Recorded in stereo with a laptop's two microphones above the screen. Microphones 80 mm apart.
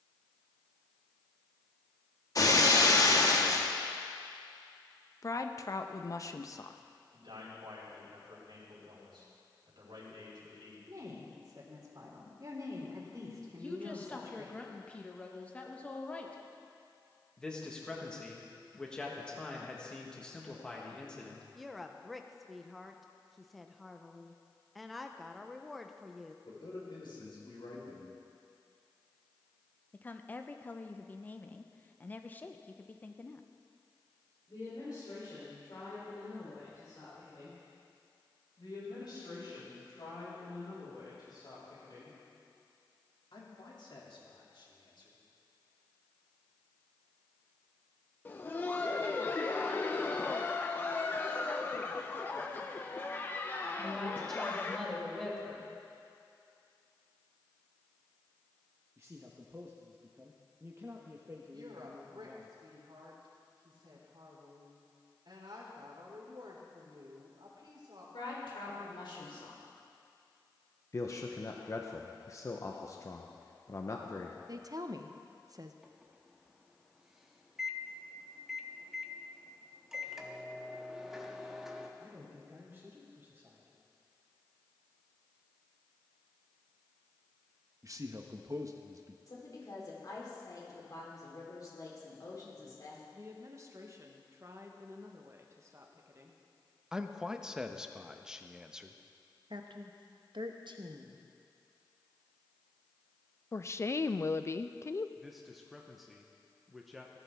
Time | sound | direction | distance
2.4 | breaking glass | 45° left (ahead or behind) | 1.0 m
5.2 | a woman speaking | 45° left (ahead or behind) | 0.9 m
7.1 | a man speaking | 90° right | 4.5 m
10.9 | a woman speaking | 45° right (ahead or behind) | 3 m
13.6 | a woman speaking | 15° left (ahead or behind) | 1.0 m
17.4 | a man speaking | 10° left (ahead or behind) | 1.4 m
21.6 | a woman speaking | centre (ahead or behind) | 0.6 m
26.4 | a man speaking | 80° left | 4 m
29.9 | a woman speaking | 20° left (ahead or behind) | 0.8 m
34.5 | a woman speaking | 60° left (ahead or behind) | 3.5 m
38.6 | a woman speaking | 65° left (ahead or behind) | 5.5 m
43.3 | a man speaking | 75° left (ahead or behind) | 2.5 m
48.2 | laughter | 25° left (ahead or behind) | 0.5 m
53.8 | a woman speaking | 5° left (ahead or behind) | 4.5 m
59.0 | a man speaking | 30° right (ahead or behind) | 1.1 m
61.5 | a woman speaking | 75° right (ahead or behind) | 3.5 m
68.1 | a woman speaking | 85° left | 3.5 m
70.9 | a man speaking | 40° left (ahead or behind) | 0.8 m
74.5 | a woman speaking | 50° right (ahead or behind) | 0.6 m
75.8 | a microwave | 5° right (ahead or behind) | 1.3 m
82.0 | a man speaking | 25° right (ahead or behind) | 3 m
87.8 | a man speaking | 45° right (ahead or behind) | 0.9 m
89.3 | a woman speaking | 50° left (ahead or behind) | 3.5 m
93.1 | a woman speaking | 40° right (ahead or behind) | 1.0 m
96.9 | a man speaking | 10° right (ahead or behind) | 0.9 m
99.5 | a woman speaking | 75° right (ahead or behind) | 1.0 m
103.5 | a woman speaking | 35° left (ahead or behind) | 0.5 m
105.2 | a man speaking | centre (ahead or behind) | 0.7 m